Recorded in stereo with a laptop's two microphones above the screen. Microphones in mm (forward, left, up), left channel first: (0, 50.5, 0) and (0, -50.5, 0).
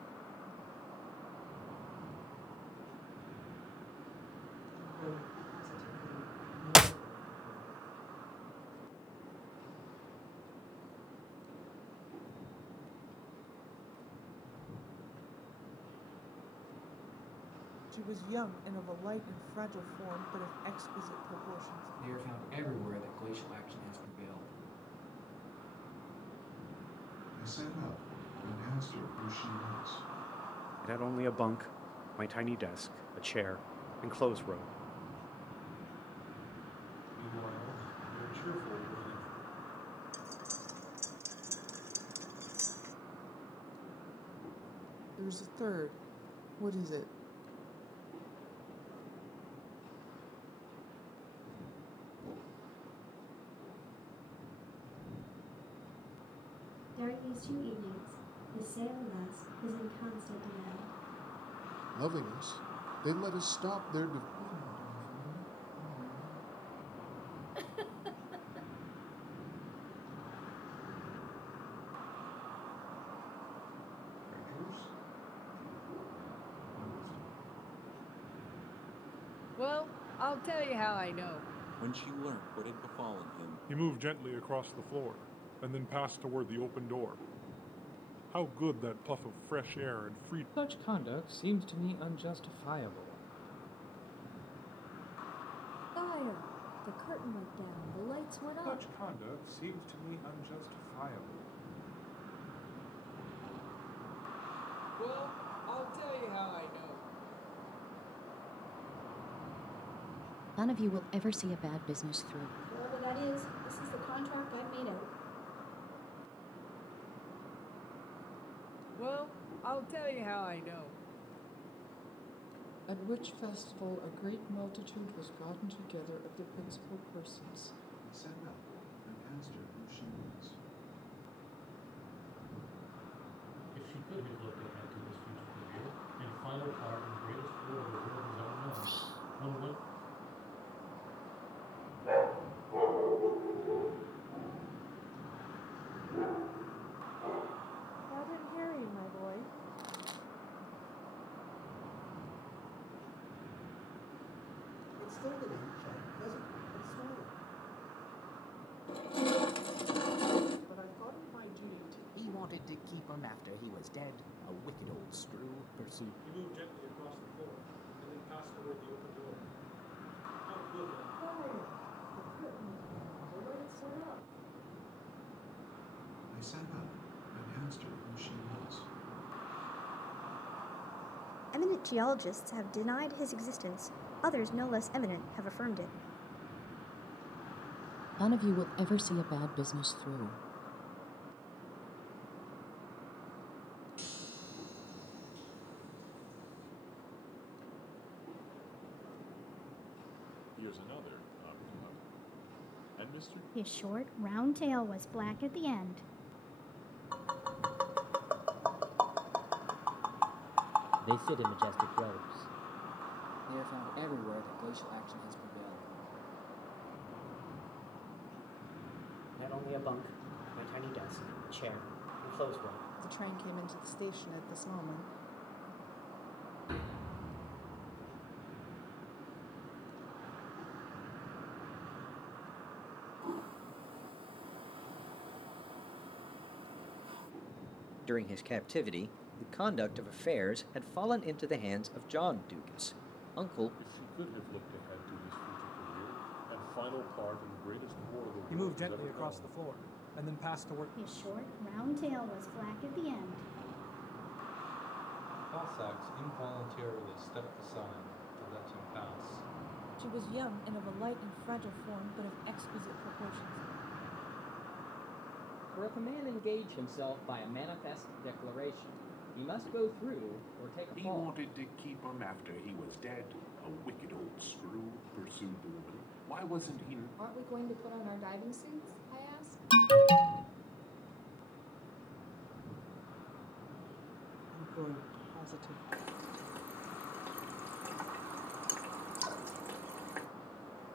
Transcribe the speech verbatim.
She was young and of a light and fragile form, but of exquisite proportions. They are found everywhere that glacial action has prevailed. I sat up and asked her who she was. It had only a bunk, my tiny desk, a chair, and clothes robe. Meanwhile, very cheerful woman. There's a third. What is it? During these two evenings, the sailorless was in constant demand. Loving us, they let us stop their de- Well, I'll tell you how I know. When she learned what had befallen him, he moved gently across the floor, and then passed toward the open door. How good that puff of fresh air and free... Such conduct seems to me unjustifiable. Fire! The curtain went down, the lights went up. Such conduct seems to me unjustifiable. Well, I'll tell you how I know. None of you will ever see a bad business through. Whatever that is, this is the contract I've made out. Well, I'll tell you how I know. At which festival a great multitude was gotten together of the principal persons. I sat up and asked her who she was. If she could have looked ahead to this future career, in final part and greatest war the world has ever known, one would... To keep him after he was dead, a wicked old screw, pursued. He moved gently across the floor, and then passed toward the open door. How good that fire! The curtain, the lights went up. I sat up and asked her who she was. Eminent geologists have denied his existence. Others, no less eminent, have affirmed it. None of you will ever see a bad business through. Here's another optimum. And Mister His short, round tail was black at the end. They sit in majestic robes. They are found everywhere that glacial action has prevailed. They had only a bunk, my tiny desk, a chair, and clothes robe. The train came into the station at this moment. During his captivity, the conduct of affairs had fallen into the hands of John Dugas, uncle. If she could have looked ahead to his future career and final part in the greatest war of the world. He moved gently across the floor, and then passed toward. His short, round tail was black at the end. Cossacks involuntarily stepped aside to let him pass. She was young and of a light and fragile form, but of exquisite proportions. For if a man engage himself by a manifest declaration, he must go through or take a fall. He wanted to keep him after he was dead. A wicked old screw, pursued the woman. Why wasn't he... Aren't we going to put on our diving suits? I asked. I'm going positive.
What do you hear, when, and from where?
4.7 s a woman speaking: 35° right (ahead or behind), 9.5 m
6.8 s a clap: 5° right (ahead or behind), 0.7 m
17.9 s a woman speaking: 40° right (ahead or behind), 1.1 m
22.0 s a man speaking: 15° right (ahead or behind), 8 m
27.4 s a man speaking: 35° right (ahead or behind), 7 m
30.8 s a man speaking: 5° left (ahead or behind), 0.9 m
37.2 s a man speaking: 85° left, 6.5 m
40.1 s cutlery clinking: 25° right (ahead or behind), 0.7 m
45.2 s a woman speaking: 40° right (ahead or behind), 0.6 m
52.2 s a whoosh: 35° right (ahead or behind), 1.5 m
57.0 s a woman speaking: 50° right (ahead or behind), 9.5 m
62.0 s a man speaking: 45° right (ahead or behind), 0.8 m
64.3 s a man speaking: 50° right (ahead or behind), 8.5 m
67.5 s a giggle: 10° right (ahead or behind), 2 m
74.3 s a man speaking: 30° right (ahead or behind), 3.5 m
79.6 s a woman speaking: 15° left (ahead or behind), 0.7 m
81.8 s a man speaking: 70° right (ahead or behind), 0.8 m
83.7 s a man speaking: 15° right (ahead or behind), 0.6 m
90.6 s a man speaking: 55° left (ahead or behind), 0.8 m
96.0 s a woman speaking: 50° left (ahead or behind), 0.9 m
98.7 s a man speaking: 30° left (ahead or behind), 3 m
105.0 s a woman speaking: 80° left, 3.5 m
110.6 s a woman speaking: 5° right (ahead or behind), 0.7 m
112.6 s a woman speaking: 70° left (ahead or behind), 3.5 m
119.0 s a woman speaking: 20° left (ahead or behind), 0.8 m
122.9 s a woman speaking: 60° left (ahead or behind), 1.8 m
128.0 s a man speaking: 35° left (ahead or behind), 3 m
133.8 s a man speaking: 5° right (ahead or behind), 9.5 m
138.7 s whispering: 40° right (ahead or behind), 0.8 m
142.1 s a dog barking: 15° right (ahead or behind), 6 m
148.1 s a woman speaking: 35° left (ahead or behind), 1.0 m
149.8 s a pop: 45° right (ahead or behind), 0.9 m
155.0 s a man speaking: 35° left (ahead or behind), 4.5 m
158.9 s crushing: 60° left (ahead or behind), 1.7 m
160.7 s a woman speaking: 50° left (ahead or behind), 4 m
162.2 s a man speaking: 40° left (ahead or behind), 0.9 m
166.2 s a man speaking: 10° right (ahead or behind), 9.5 m
171.2 s a woman speaking: 25° right (ahead or behind), 6 m
176.3 s a man speaking: 20° right (ahead or behind), 9.5 m
181.5 s a woman speaking: 30° left (ahead or behind), 0.6 m
188.2 s a woman speaking: 50° left (ahead or behind), 0.6 m
194.0 s a chime: 15° right (ahead or behind), 7 m
200.6 s a man speaking: 60° left (ahead or behind), 1.3 m
203.6 s a woman speaking: 10° left (ahead or behind), 0.9 m
207.1 s tapping: 15° right (ahead or behind), 0.7 m
211.0 s a man speaking: 50° right (ahead or behind), 0.5 m
213.5 s a man speaking: 45° right (ahead or behind), 1.2 m
219.4 s a man speaking: 85° left, 4 m
223.0 s a woman speaking: 50° left (ahead or behind), 1.1 m
226.7 s an explosion: 35° right (ahead or behind), 8 m
233.2 s a toilet flushing: 60° right (ahead or behind), 0.7 m
238.1 s a man speaking: 5° left (ahead or behind), 1.0 m
243.8 s a man speaking: 45° left (ahead or behind), 2 m
248.5 s a man speaking: 30° left (ahead or behind), 0.9 m
251.0 s a woman speaking: 5° right (ahead or behind), 2.5 m
255.5 s a man speaking: 5° left (ahead or behind), 6 m
260.0 s a woman speaking: 50° right (ahead or behind), 1.3 m
265.8 s a man speaking: 30° left (ahead or behind), 1.0 m
270.9 s a man speaking: 15° left (ahead or behind), 2.0 m
277.2 s a woman speaking: 40° right (ahead or behind), 3.5 m
279.7 s an alarm: 60° left (ahead or behind), 1.7 m
284.5 s a woman speaking: 65° right (ahead or behind), 1.2 m
285.9 s a running tap: 20° right (ahead or behind), 1.2 m